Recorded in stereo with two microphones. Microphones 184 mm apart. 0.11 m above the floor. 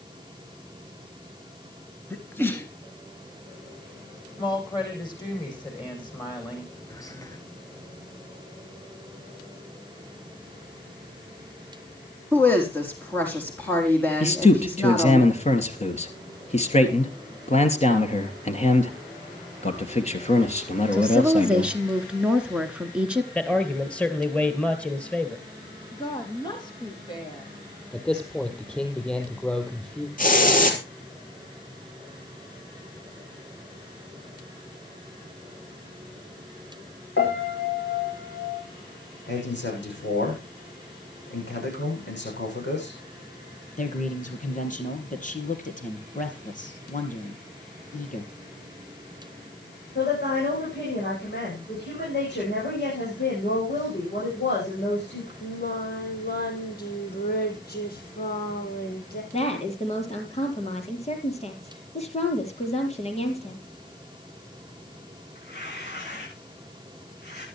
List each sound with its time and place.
2.1 s a sneeze: 10° left (ahead or behind), 1.7 m
4.4 s a woman speaking: 20° left (ahead or behind), 6 m
6.9 s whispering: 20° left (ahead or behind), 1.6 m
12.3 s a woman speaking: 10° left (ahead or behind), 4.5 m
14.2 s a man speaking: 35° left (ahead or behind), 2 m
20.9 s a woman speaking: 5° right (ahead or behind), 1.2 m
23.4 s a man speaking: 5° left (ahead or behind), 2.5 m
25.9 s a woman speaking: 25° left (ahead or behind), 4 m
27.9 s a man speaking: 5° left (ahead or behind), 5 m
30.2 s a hiss: 50° left (ahead or behind), 3 m
37.2 s a piano: 75° left (ahead or behind), 6.5 m
39.3 s a man speaking: 75° left (ahead or behind), 6.5 m
43.8 s a man speaking: 45° left (ahead or behind), 2.5 m
50.0 s a woman speaking: 70° left (ahead or behind), 7.5 m
55.4 s singing: 60° left (ahead or behind), 2.5 m
59.3 s a woman speaking: 35° left (ahead or behind), 3.5 m
65.3 s tearing paper: 65° left (ahead or behind), 9 m